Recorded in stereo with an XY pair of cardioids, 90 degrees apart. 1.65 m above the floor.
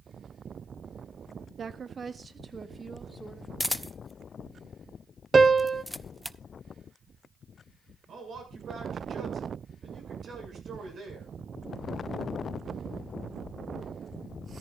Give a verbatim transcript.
Sacrificed to a feudal sort of. I'll walk you back to Judson, and you can tell your story there.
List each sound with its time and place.
1.6 s a woman speaking: 55° right, 0.9 m; by 3.5 s 25° right, 2 m
3.6 s a camera shutter: 5° left, 0.6 m
5.3 s a piano: 35° right, 0.8 m
8.1 s a man speaking: 65° right, 7.5 m